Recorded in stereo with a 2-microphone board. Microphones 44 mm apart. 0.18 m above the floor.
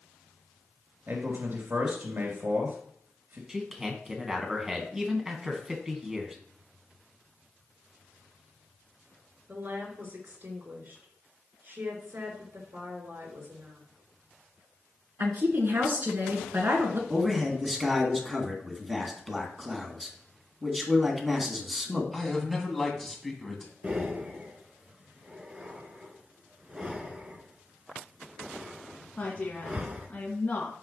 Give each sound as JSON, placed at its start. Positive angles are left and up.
{"t": 1.1, "sound": "a man speaking", "side_deg": -50, "distance_m": 3.0}
{"t": 3.5, "sound": "a man speaking", "side_deg": -10, "distance_m": 1.5}
{"t": 9.5, "sound": "a woman speaking", "side_deg": -50, "distance_m": 3.0}
{"t": 15.2, "sound": "a woman speaking", "side_deg": -50, "distance_m": 2.0}
{"t": 17.1, "sound": "a man speaking", "side_deg": -5, "distance_m": 2.0}
{"t": 22.1, "sound": "a man speaking", "side_deg": 5, "distance_m": 1.7}
{"t": 23.8, "sound": "breathing", "side_deg": -30, "distance_m": 0.7}
{"t": 29.2, "sound": "a woman speaking", "side_deg": 40, "distance_m": 1.8}